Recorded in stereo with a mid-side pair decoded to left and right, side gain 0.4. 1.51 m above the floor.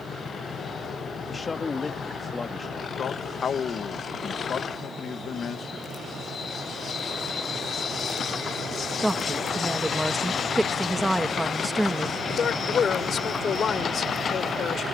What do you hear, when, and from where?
1.3 s a man speaking: 35° left
3.0 s a man speaking: 55° left
9.0 s a woman speaking: 5° right
12.3 s a woman speaking: 55° left